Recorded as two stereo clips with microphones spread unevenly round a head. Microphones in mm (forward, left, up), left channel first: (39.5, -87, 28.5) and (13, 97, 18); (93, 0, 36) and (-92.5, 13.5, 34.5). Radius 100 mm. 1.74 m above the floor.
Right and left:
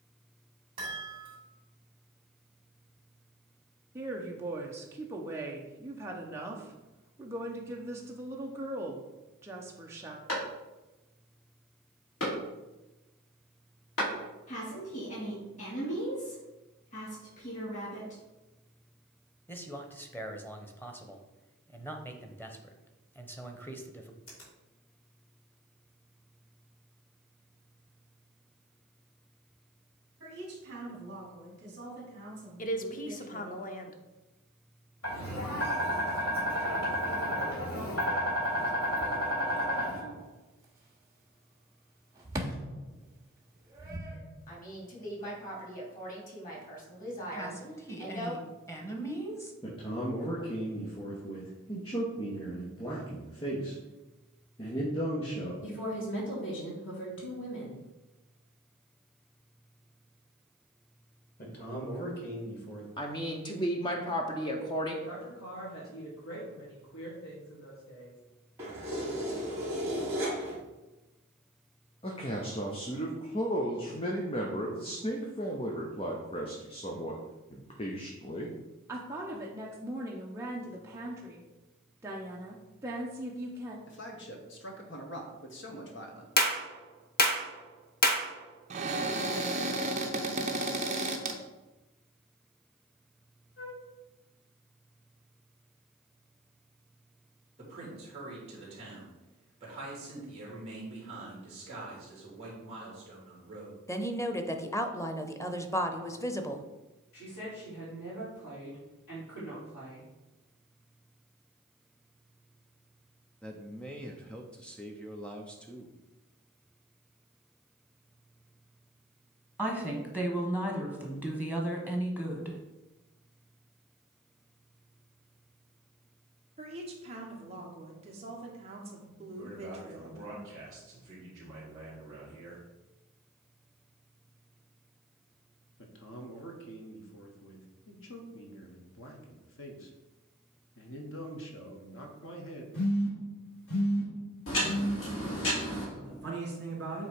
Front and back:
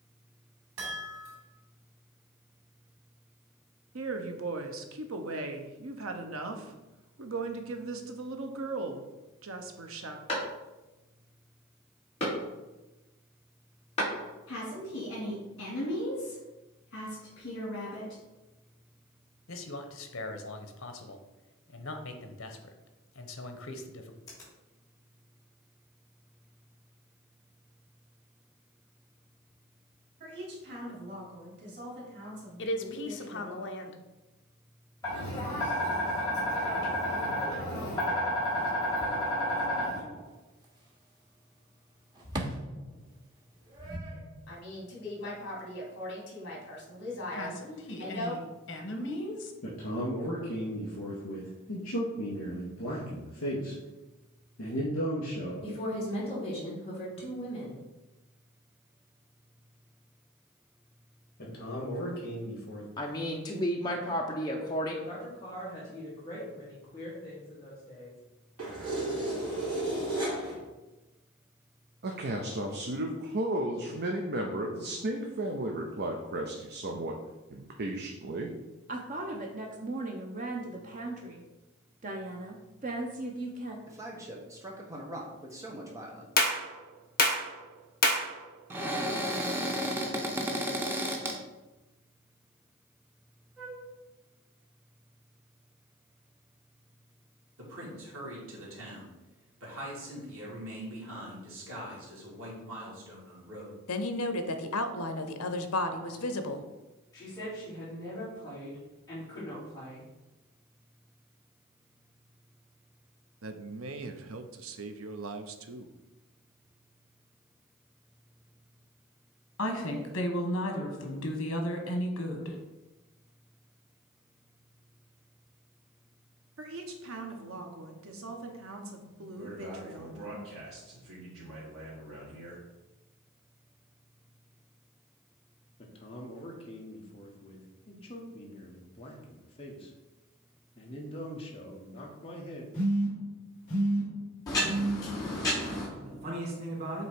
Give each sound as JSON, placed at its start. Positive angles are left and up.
{"t": 0.8, "sound": "a chime", "azimuth_deg": 165, "distance_m": 3.0}
{"t": 4.0, "sound": "a woman speaking", "azimuth_deg": 175, "distance_m": 0.8}
{"t": 10.3, "sound": "a clap", "azimuth_deg": -65, "distance_m": 3.0}
{"t": 14.5, "sound": "a woman speaking", "azimuth_deg": -30, "distance_m": 2.5}
{"t": 19.5, "sound": "a man speaking", "azimuth_deg": -5, "distance_m": 0.9}
{"t": 24.3, "sound": "a finger snap", "azimuth_deg": -75, "distance_m": 3.0}
{"t": 30.2, "sound": "a woman speaking", "azimuth_deg": 140, "distance_m": 3.0}
{"t": 32.6, "sound": "a woman speaking", "azimuth_deg": -35, "distance_m": 0.8}
{"t": 35.0, "sound": "tapping", "azimuth_deg": -75, "distance_m": 3.0}
{"t": 39.0, "sound": "a thud", "azimuth_deg": 150, "distance_m": 1.2}
{"t": 44.5, "sound": "a woman speaking", "azimuth_deg": -35, "distance_m": 3.0}
{"t": 47.3, "sound": "a woman speaking", "azimuth_deg": -10, "distance_m": 1.1}
{"t": 49.6, "sound": "a man speaking", "azimuth_deg": -20, "distance_m": 2.0}
{"t": 55.6, "sound": "a woman speaking", "azimuth_deg": -65, "distance_m": 2.5}
{"t": 61.4, "sound": "a man speaking", "azimuth_deg": -45, "distance_m": 2.5}
{"t": 63.0, "sound": "a woman speaking", "azimuth_deg": -50, "distance_m": 0.6}
{"t": 65.0, "sound": "a woman speaking", "azimuth_deg": -75, "distance_m": 1.8}
{"t": 68.6, "sound": "keys jangling", "azimuth_deg": 175, "distance_m": 2.5}
{"t": 72.0, "sound": "a man speaking", "azimuth_deg": -145, "distance_m": 0.6}
{"t": 78.9, "sound": "a woman speaking", "azimuth_deg": 170, "distance_m": 0.6}
{"t": 83.9, "sound": "a man speaking", "azimuth_deg": -110, "distance_m": 1.2}
{"t": 86.4, "sound": "a clap", "azimuth_deg": -45, "distance_m": 1.0}
{"t": 88.7, "sound": "a cupboard door", "azimuth_deg": 105, "distance_m": 0.6}
{"t": 93.6, "sound": "a flute", "azimuth_deg": -95, "distance_m": 2.5}
{"t": 97.6, "sound": "a man speaking", "azimuth_deg": 160, "distance_m": 2.5}
{"t": 103.9, "sound": "a woman speaking", "azimuth_deg": -5, "distance_m": 0.7}
{"t": 107.1, "sound": "a woman speaking", "azimuth_deg": -75, "distance_m": 2.5}
{"t": 113.4, "sound": "a man speaking", "azimuth_deg": -165, "distance_m": 0.7}
{"t": 119.6, "sound": "a woman speaking", "azimuth_deg": -5, "distance_m": 1.1}
{"t": 126.6, "sound": "a woman speaking", "azimuth_deg": 160, "distance_m": 1.1}
{"t": 129.4, "sound": "a man speaking", "azimuth_deg": 170, "distance_m": 2.0}
{"t": 135.8, "sound": "a man speaking", "azimuth_deg": -65, "distance_m": 1.3}
{"t": 142.7, "sound": "a phone buzzing", "azimuth_deg": -55, "distance_m": 3.0}
{"t": 144.5, "sound": "ticking", "azimuth_deg": -75, "distance_m": 2.5}
{"t": 146.0, "sound": "a man speaking", "azimuth_deg": 135, "distance_m": 3.0}